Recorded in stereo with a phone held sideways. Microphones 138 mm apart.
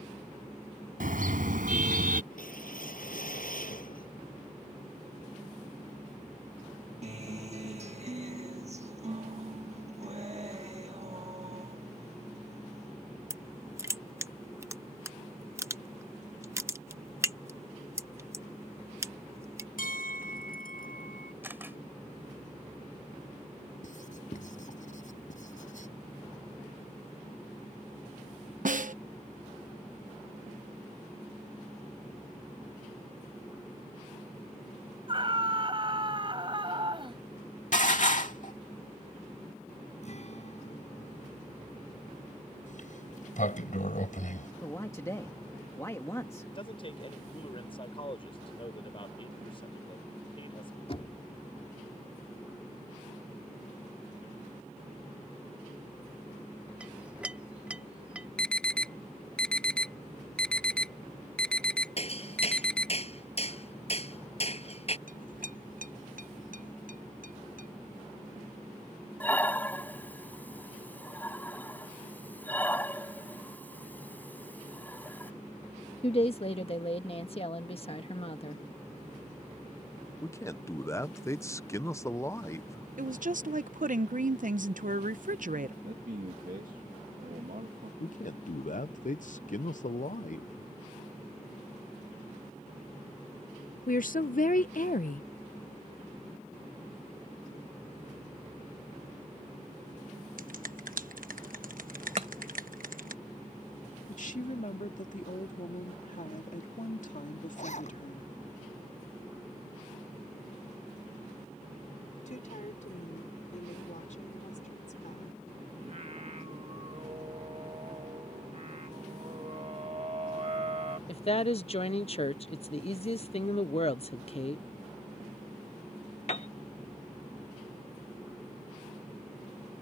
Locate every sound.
1.0 s a car horn: 75° right (ahead or behind)
2.3 s a whoosh: 85° left
7.0 s a guitar: 55° right (ahead or behind)
13.3 s crushing: 20° right (ahead or behind)
19.8 s a bell: 90° left
21.4 s a camera shutter: 15° right (ahead or behind)
23.8 s writing: 70° left (ahead or behind)
28.6 s a snare drum: 70° right (ahead or behind)
35.1 s a scream: 40° right (ahead or behind)
37.7 s dishes clattering: 65° left (ahead or behind)
40.0 s a guitar: 55° left (ahead or behind)
42.7 s a sliding door: 65° left (ahead or behind)
44.6 s a man speaking: 20° left (ahead or behind)
46.5 s a man speaking: 40° left (ahead or behind)
50.9 s knocking: 45° left (ahead or behind)
56.8 s a clink: 10° right (ahead or behind)
58.4 s an alarm: 5° left (ahead or behind)
62.0 s hammering: 45° left (ahead or behind)
65.1 s a clink: 80° right
69.2 s breathing: 15° left (ahead or behind)
76.0 s a woman speaking: 45° left (ahead or behind)
80.2 s a man speaking: 20° left (ahead or behind)
83.0 s a woman speaking: 70° right (ahead or behind)
85.8 s a man speaking: 75° right (ahead or behind)
88.0 s a man speaking: 65° left (ahead or behind)
93.9 s a woman speaking: 75° left (ahead or behind)
100.4 s a finger snap: 85° right
102.2 s chopping: 50° right (ahead or behind)
104.1 s a woman speaking: 65° left (ahead or behind)
107.6 s a zipper: 60° left (ahead or behind)
112.2 s a woman speaking: 65° left (ahead or behind)
115.8 s singing: 50° right (ahead or behind)
121.1 s a woman speaking: 45° left (ahead or behind)
126.3 s a piano: 50° left (ahead or behind)